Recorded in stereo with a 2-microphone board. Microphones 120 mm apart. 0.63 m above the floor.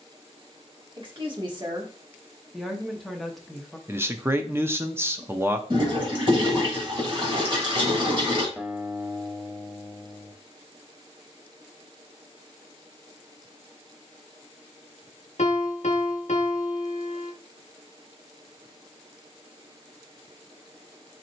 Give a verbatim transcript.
Excuse me, sir. The argument turned out to be fucking... It is a great nuisance, a lot...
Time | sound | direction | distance
1.0 | a woman speaking | 40° right (ahead or behind) | 1.3 m
2.5 | a woman speaking | centre (ahead or behind) | 0.9 m
3.9 | a man speaking | 20° right (ahead or behind) | 0.5 m
5.7 | a toilet flushing | 45° right (ahead or behind) | 1.8 m
8.6 | a guitar | 5° right (ahead or behind) | 0.6 m
15.4 | a piano | 75° left (ahead or behind) | 0.6 m